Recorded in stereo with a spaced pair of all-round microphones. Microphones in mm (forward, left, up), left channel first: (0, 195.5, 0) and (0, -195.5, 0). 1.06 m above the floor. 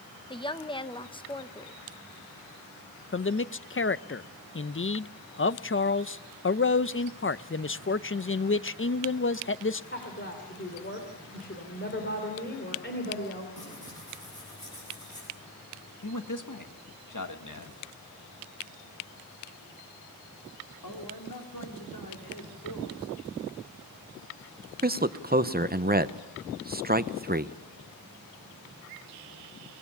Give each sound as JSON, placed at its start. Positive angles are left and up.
{"t": 0.3, "sound": "a woman speaking", "side_deg": 15, "distance_m": 0.9}
{"t": 3.1, "sound": "a man speaking", "side_deg": 35, "distance_m": 0.5}
{"t": 9.9, "sound": "a woman speaking", "side_deg": 30, "distance_m": 3.0}
{"t": 13.6, "sound": "tearing paper", "side_deg": 85, "distance_m": 9.0}
{"t": 16.0, "sound": "a man speaking", "side_deg": 55, "distance_m": 1.6}
{"t": 20.8, "sound": "a man speaking", "side_deg": 65, "distance_m": 3.5}
{"t": 24.8, "sound": "a man speaking", "side_deg": -25, "distance_m": 0.7}